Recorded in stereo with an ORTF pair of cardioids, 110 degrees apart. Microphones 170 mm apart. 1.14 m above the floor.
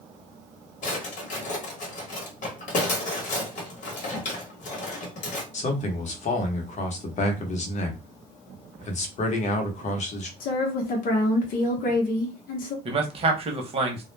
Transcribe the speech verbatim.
Something was falling across the back of his neck and spreading out across his... Serve with a browned veal gravy and so... We must capture the flying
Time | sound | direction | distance
0.8 | a drawer | 50° left | 1.1 m
5.5 | a man speaking | 45° left | 0.9 m
10.4 | a woman speaking | 60° left | 0.8 m
12.8 | a man speaking | 35° right | 0.9 m